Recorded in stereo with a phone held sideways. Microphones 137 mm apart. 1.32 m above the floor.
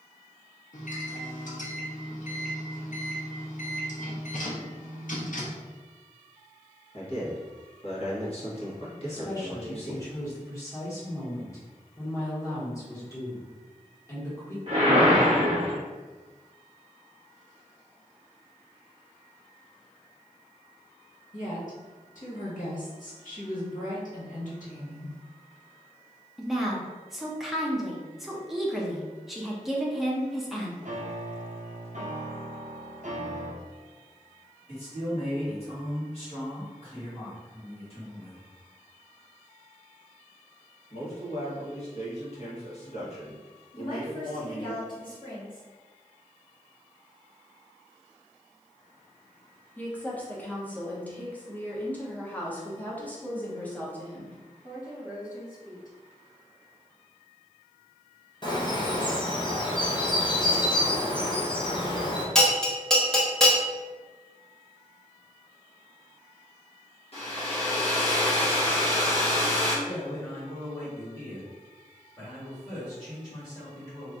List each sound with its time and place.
0.7 s a microwave: 65° left (ahead or behind), 0.7 m
6.9 s a man speaking: 45° left (ahead or behind), 1.3 m
9.0 s a woman speaking: 25° left (ahead or behind), 1.7 m
14.7 s a whoosh: 40° right (ahead or behind), 1.1 m
21.3 s a woman speaking: 70° left (ahead or behind), 1.7 m
26.4 s a woman speaking: centre (ahead or behind), 0.7 m
30.8 s a piano: 60° right (ahead or behind), 0.6 m
34.7 s a man speaking: 45° left (ahead or behind), 1.9 m
40.9 s a man speaking: 50° left (ahead or behind), 1.5 m
43.7 s a woman speaking: 35° left (ahead or behind), 1.9 m
49.8 s a woman speaking: 10° left (ahead or behind), 0.9 m
54.6 s a woman speaking: 65° left (ahead or behind), 1.9 m
58.4 s a bird: 35° left (ahead or behind), 0.7 m
62.4 s a bell: 5° left (ahead or behind), 0.9 m
67.1 s a hair dryer: 45° left (ahead or behind), 1.0 m
69.8 s a man speaking: 20° left (ahead or behind), 1.9 m